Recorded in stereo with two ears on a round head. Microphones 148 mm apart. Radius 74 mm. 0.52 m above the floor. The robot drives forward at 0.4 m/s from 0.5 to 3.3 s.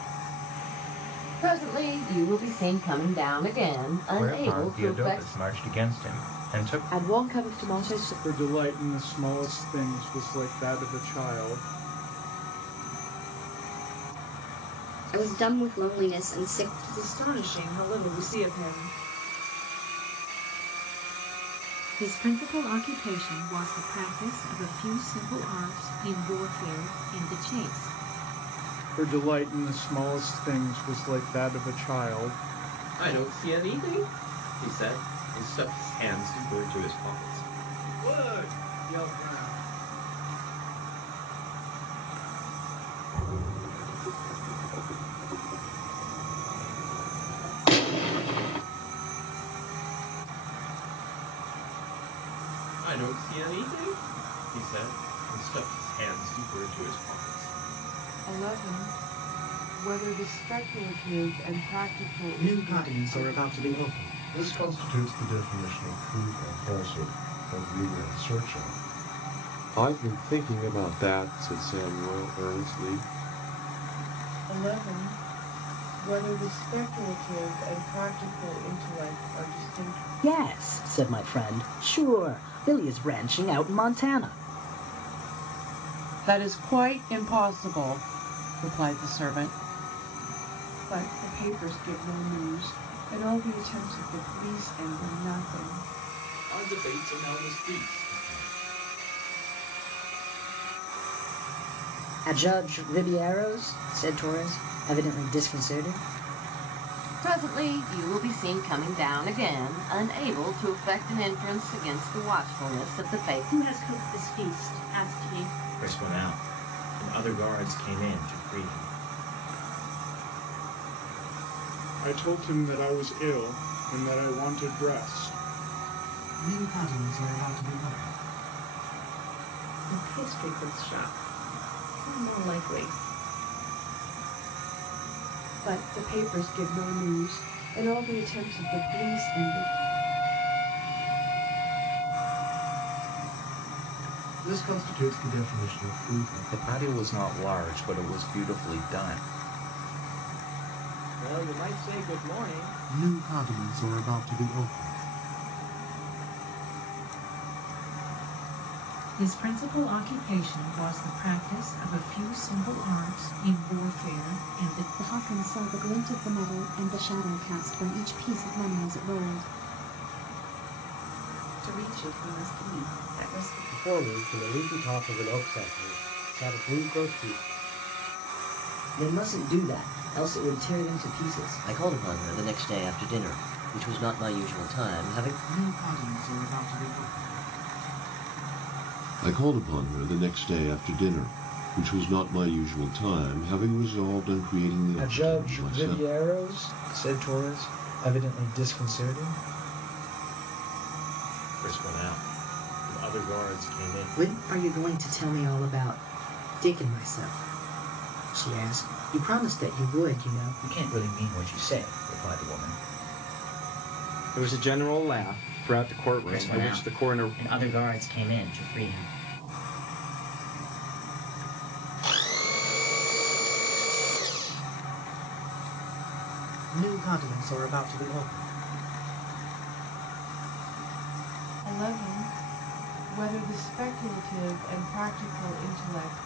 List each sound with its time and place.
1.4 s a woman speaking: 20° left (ahead or behind), 3 m; by 5.2 s 25° left (ahead or behind), 2 m
4.2 s a man speaking: centre (ahead or behind), 1.8 m
6.9 s a woman speaking: 15° left (ahead or behind), 0.7 m
8.2 s a man speaking: 25° left (ahead or behind), 0.8 m
15.1 s a woman speaking: 45° left (ahead or behind), 1.0 m
16.8 s a woman speaking: 55° left (ahead or behind), 2.5 m
22.0 s a woman speaking: 5° right (ahead or behind), 1.2 m
29.0 s a man speaking: 10° left (ahead or behind), 0.7 m
33.0 s a woman speaking: 65° left (ahead or behind), 1.6 m
38.0 s a man speaking: 55° left (ahead or behind), 2.5 m
43.1 s a splash: 15° right (ahead or behind), 0.9 m
47.7 s a gunshot: 35° left (ahead or behind), 2 m
52.8 s a woman speaking: 50° left (ahead or behind), 2 m
58.3 s a woman speaking: 15° right (ahead or behind), 1.1 m
62.4 s a man speaking: 50° left (ahead or behind), 1.8 m
64.3 s a man speaking: 40° left (ahead or behind), 3 m
69.8 s a man speaking: 20° left (ahead or behind), 0.6 m
74.5 s a woman speaking: 40° left (ahead or behind), 3 m
80.2 s a man speaking: 10° left (ahead or behind), 0.7 m
86.3 s a woman speaking: 15° right (ahead or behind), 0.7 m
90.9 s a woman speaking: 10° left (ahead or behind), 1.4 m
96.5 s a man speaking: 65° left (ahead or behind), 2.5 m
102.3 s a man speaking: 15° left (ahead or behind), 0.8 m
107.2 s a woman speaking: 10° right (ahead or behind), 1.1 m
113.5 s a woman speaking: 75° left (ahead or behind), 2.5 m
115.8 s a man speaking: 60° left (ahead or behind), 2.5 m
122.0 s a man speaking: 45° left (ahead or behind), 1.2 m
126.4 s a man speaking: 55° left (ahead or behind), 4 m
129.9 s a woman speaking: 55° left (ahead or behind), 1.8 m
135.7 s a woman speaking: 10° right (ahead or behind), 1.0 m
138.6 s a flute: 45° left (ahead or behind), 3 m
144.4 s a man speaking: 65° left (ahead or behind), 3 m
146.5 s a man speaking: 15° left (ahead or behind), 0.8 m
151.2 s a man speaking: 30° left (ahead or behind), 1.9 m
152.9 s a man speaking: 20° right (ahead or behind), 0.8 m
159.2 s a woman speaking: 55° left (ahead or behind), 3 m
165.0 s a woman speaking: 25° right (ahead or behind), 0.8 m
171.6 s a woman speaking: 30° left (ahead or behind), 3.5 m
173.7 s a man speaking: 15° left (ahead or behind), 0.8 m
179.0 s a man speaking: 25° left (ahead or behind), 1.3 m
181.7 s a man speaking: 5° left (ahead or behind), 0.9 m
185.4 s a man speaking: 60° left (ahead or behind), 4 m
189.2 s a man speaking: 30° right (ahead or behind), 0.7 m
195.0 s a man speaking: centre (ahead or behind), 2.0 m
201.6 s a man speaking: 30° left (ahead or behind), 1.1 m
204.2 s a man speaking: 15° right (ahead or behind), 1.8 m
210.6 s a man speaking: 20° left (ahead or behind), 1.9 m
214.4 s a man speaking: 25° left (ahead or behind), 0.9 m
216.3 s a man speaking: 65° left (ahead or behind), 2 m
222.0 s a blender: 25° left (ahead or behind), 0.6 m
226.7 s a man speaking: 20° left (ahead or behind), 1.1 m
231.7 s a woman speaking: 5° right (ahead or behind), 3 m